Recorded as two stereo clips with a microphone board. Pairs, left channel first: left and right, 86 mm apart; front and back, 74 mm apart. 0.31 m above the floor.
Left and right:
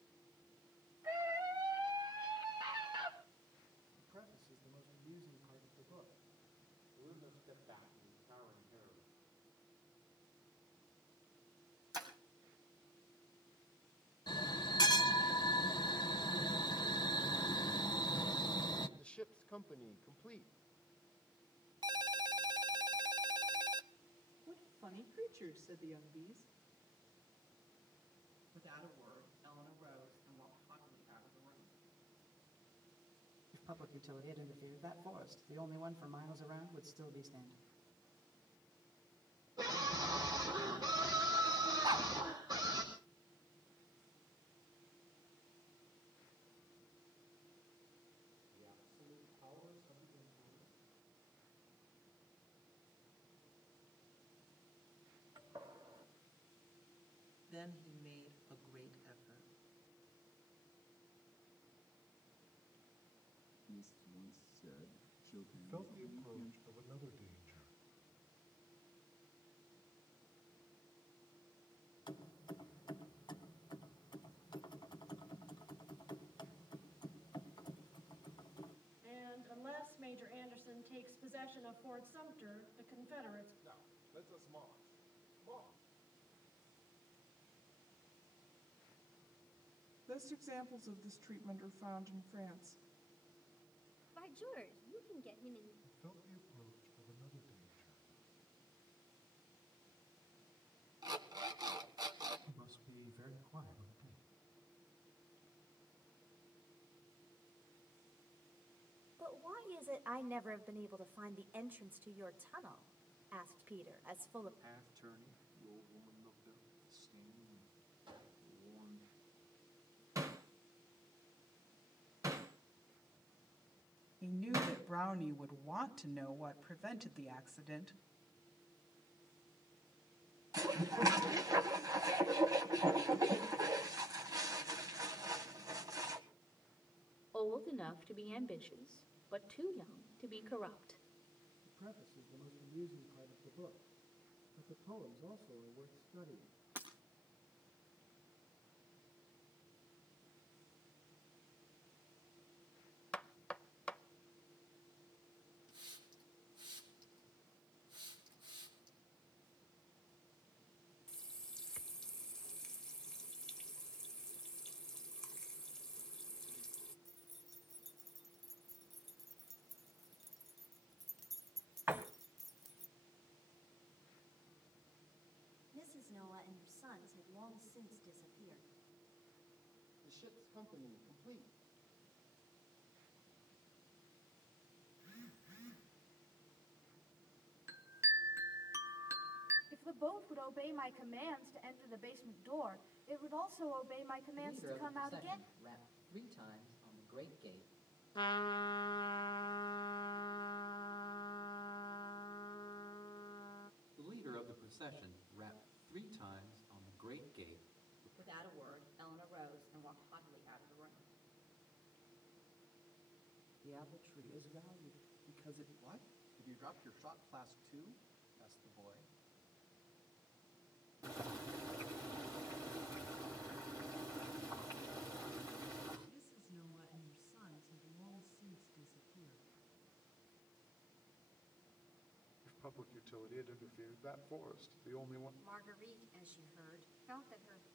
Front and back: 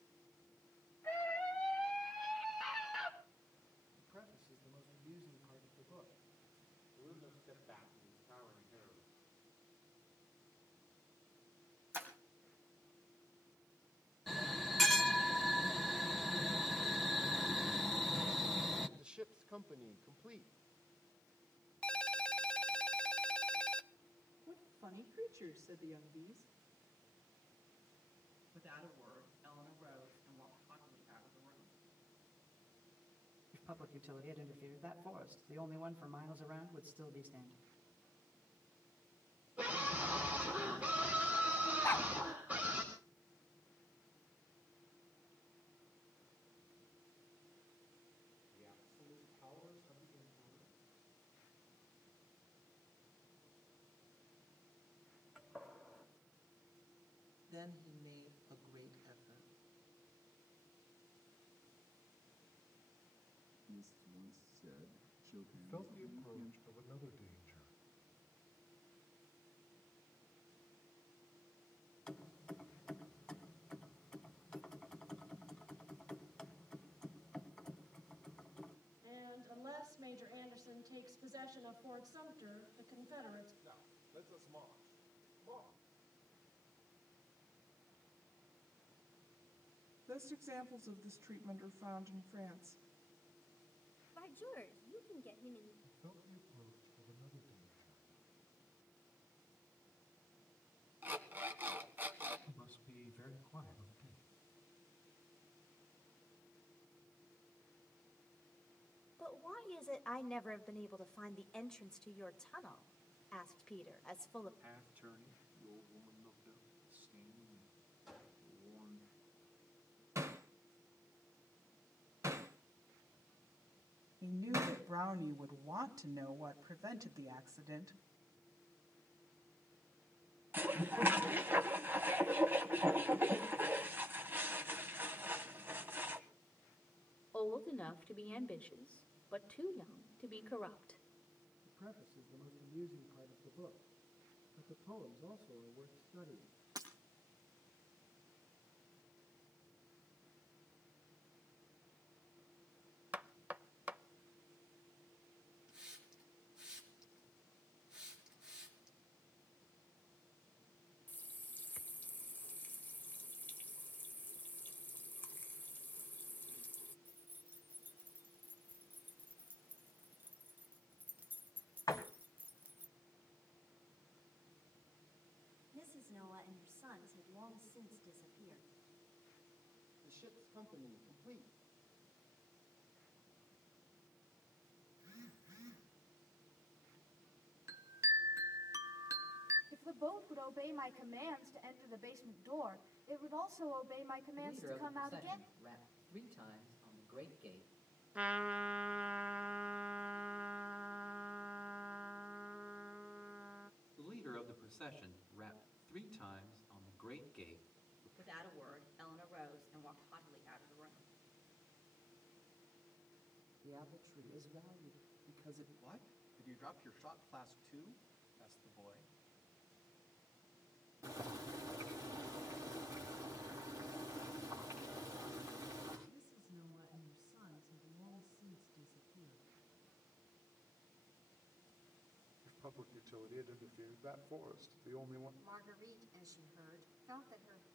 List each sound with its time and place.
1.0 s a scream: 55° right, 1.8 m; by 3.1 s 95° right, 4 m
4.0 s a man speaking: 105° right, 3.5 m
7.0 s a man speaking: 85° right, 8 m
11.9 s breaking glass: 125° right, 3 m
14.3 s a bell: 90° left, 1.6 m
19.0 s a man speaking: 135° left, 0.9 m
21.8 s a ringtone: 75° right, 0.6 m
24.5 s a woman speaking: 140° right, 4.5 m
28.5 s a woman speaking: 115° right, 8 m
33.5 s a man speaking: 115° right, 3 m
39.6 s a scream: 115° right, 3.5 m
41.8 s a dog barking: 60° right, 0.6 m
48.5 s a man speaking: 80° right, 7 m
55.4 s a gunshot: 95° right, 3.5 m
57.5 s a woman speaking: 165° right, 3.5 m
63.7 s a man speaking: 145° left, 2.5 m
65.5 s a man speaking: 45° right, 1.7 m
72.1 s keys jangling: 80° left, 1.5 m
79.0 s a woman speaking: 155° right, 6 m
83.6 s a man speaking: 135° right, 7.5 m
90.1 s a woman speaking: 135° right, 3.5 m
94.2 s a woman speaking: 25° left, 0.9 m
95.8 s a man speaking: 175° left, 4.5 m
101.0 s an alarm clock: 120° right, 1.7 m
102.5 s a man speaking: 70° right, 4 m
109.2 s a woman speaking: 65° right, 1.2 m
114.6 s a man speaking: 115° right, 3 m
118.1 s a gunshot: 90° right, 5 m
120.2 s hammering: 135° right, 1.5 m
124.2 s a woman speaking: 175° right, 2.5 m
130.5 s dishes clattering: 125° right, 1.3 m
137.3 s a woman speaking: 35° left, 1.2 m
141.7 s a man speaking: 115° right, 2.5 m
146.8 s breaking glass: 150° right, 4.5 m
153.1 s knocking: 150° left, 0.6 m
155.7 s a hiss: 100° right, 4 m
161.1 s a running tap: 20° left, 0.8 m
167.1 s keys jangling: 175° left, 0.7 m
171.9 s a door slam: 30° right, 1.5 m
175.7 s a woman speaking: 130° right, 4 m
180.0 s a man speaking: 125° right, 7 m
184.9 s a phone buzzing: 140° right, 5 m
187.7 s a chime: 140° right, 1.0 m
189.7 s a woman speaking: 150° right, 2 m
194.4 s a man speaking: 115° right, 8.5 m
198.2 s a trumpet: 110° left, 0.8 m
204.0 s a man speaking: 80° right, 3.5 m
208.2 s a woman speaking: 95° right, 6.5 m
213.6 s a woman speaking: 155° right, 3 m
215.8 s a man speaking: 80° right, 2.5 m
221.0 s boiling: 135° right, 9.5 m
226.1 s a woman speaking: 170° right, 8 m
232.4 s a man speaking: 165° left, 3.5 m
235.4 s a woman speaking: 160° right, 3 m